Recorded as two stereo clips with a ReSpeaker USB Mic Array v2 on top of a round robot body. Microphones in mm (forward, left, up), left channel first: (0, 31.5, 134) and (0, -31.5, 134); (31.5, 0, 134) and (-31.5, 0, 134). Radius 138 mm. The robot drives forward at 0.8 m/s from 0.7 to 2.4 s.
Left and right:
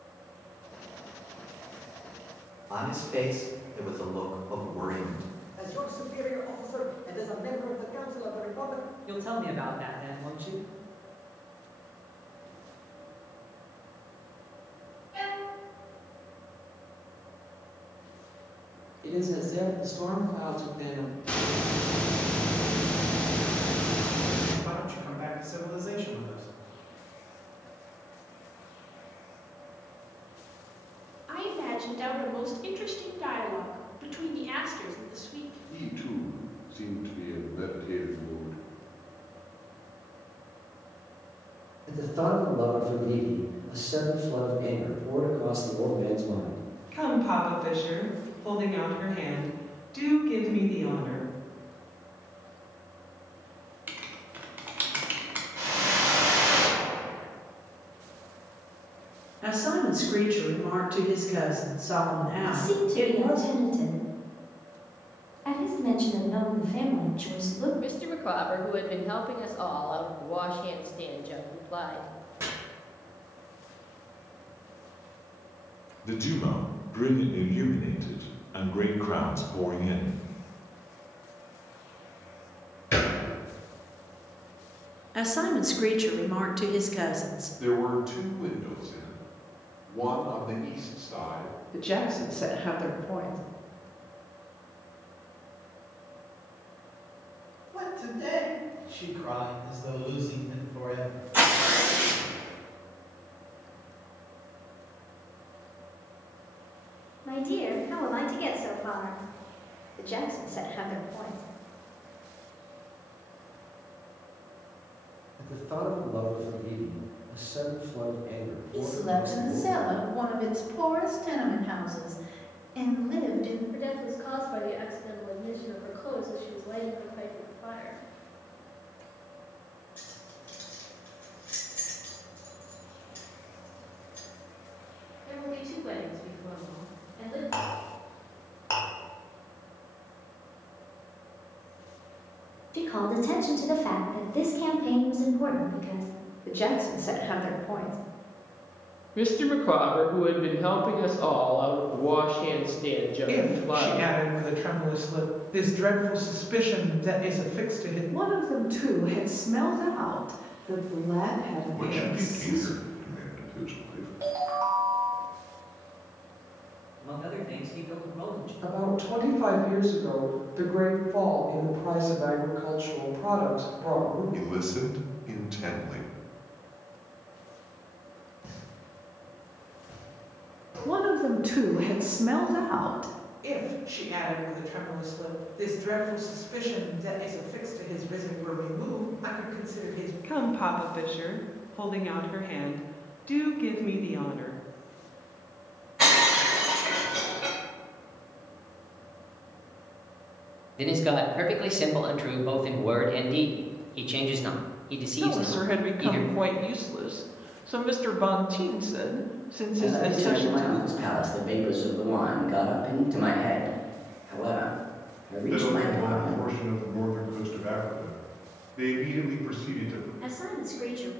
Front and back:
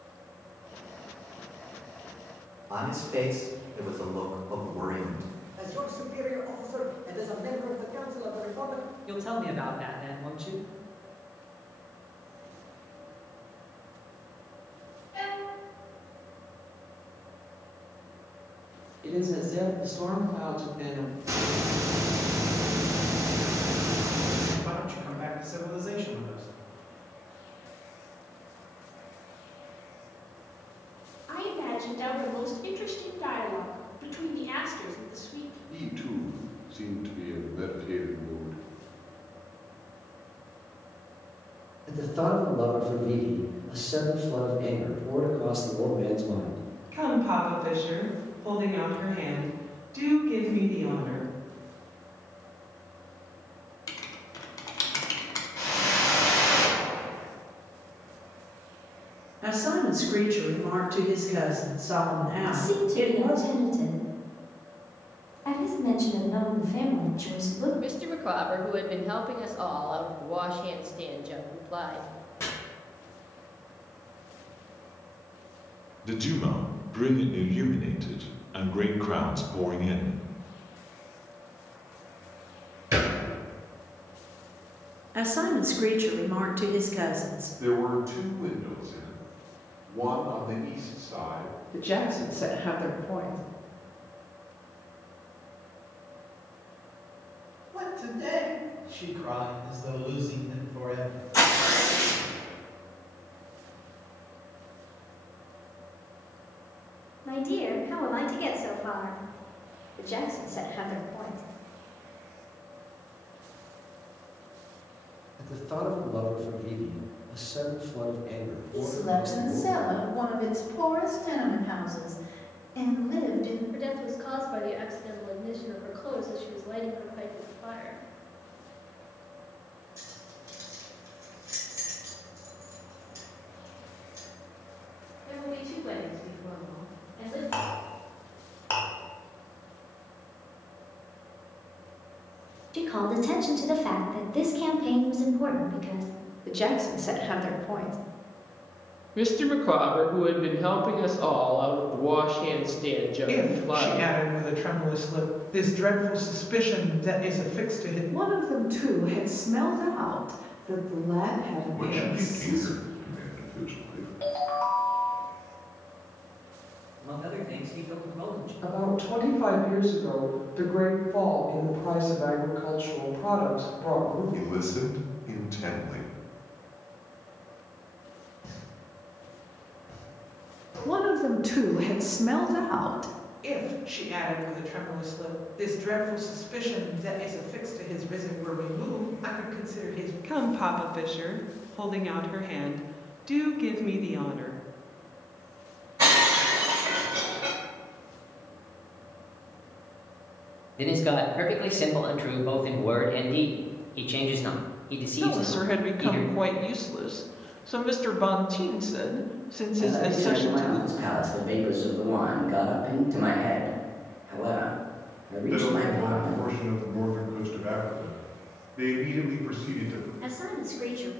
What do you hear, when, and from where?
2.7 s a man speaking: 150° right, 1.6 m
5.6 s a man speaking: 145° left, 1.5 m
9.1 s a man speaking: 115° right, 0.9 m
15.1 s a violin: 10° right, 1.7 m
19.0 s a woman speaking: 120° right, 1.5 m
21.2 s a hiss: 155° left, 0.8 m
24.6 s a man speaking: 125° right, 1.6 m
31.3 s a woman speaking: 15° right, 1.6 m
35.7 s a man speaking: 110° left, 0.9 m
41.9 s a man speaking: 100° right, 1.6 m
46.9 s a woman speaking: 175° left, 2.0 m
53.9 s writing: 30° right, 0.5 m
55.6 s a whoosh: 40° right, 1.0 m
59.4 s a woman speaking: 150° right, 1.5 m
62.4 s a woman speaking: 15° left, 1.9 m
67.8 s a woman speaking: 125° left, 0.8 m
72.4 s chopping: 45° right, 1.0 m
76.0 s a man speaking: 85° left, 0.9 m
82.9 s a thud: 145° left, 1.3 m
85.2 s a woman speaking: 170° right, 0.8 m
87.6 s a man speaking: 170° right, 1.8 m
91.7 s a woman speaking: 20° left, 1.0 m
97.7 s a man speaking: 150° right, 1.8 m
101.3 s tearing paper: 30° right, 1.9 m
107.2 s a woman speaking: 40° left, 1.1 m
110.0 s a woman speaking: 30° left, 1.1 m
115.4 s a man speaking: 85° right, 1.2 m
118.7 s a woman speaking: 20° right, 1.5 m
123.7 s a woman speaking: 75° left, 1.2 m
130.0 s keys jangling: 150° left, 1.5 m
135.3 s a woman speaking: straight ahead, 1.6 m
137.5 s a clink: 50° left, 1.1 m
142.7 s a woman speaking: 100° left, 1.2 m
146.5 s a woman speaking: 80° left, 1.0 m
149.2 s a woman speaking: 80° left, 0.7 m
153.3 s a woman speaking: 50° right, 1.2 m
158.1 s a woman speaking: 140° right, 1.5 m
161.7 s a man speaking: 15° right, 1.6 m
164.2 s a ringtone: 50° right, 1.0 m
167.0 s a man speaking: 160° right, 1.7 m
168.6 s a woman speaking: 50° right, 1.8 m
174.3 s a man speaking: 15° right, 1.3 m
178.4 s a pop: 30° right, 1.7 m
180.8 s a woman speaking: 85° right, 0.8 m
183.4 s a woman speaking: 100° right, 1.4 m
190.2 s a woman speaking: 110° left, 0.8 m
196.0 s breaking glass: 175° right, 2.0 m
200.8 s a man speaking: 25° right, 0.9 m
205.2 s a woman speaking: 60° right, 0.8 m
209.8 s a man speaking: 160° right, 1.7 m
215.5 s a man speaking: 155° right, 1.5 m
220.2 s a woman speaking: 145° right, 1.5 m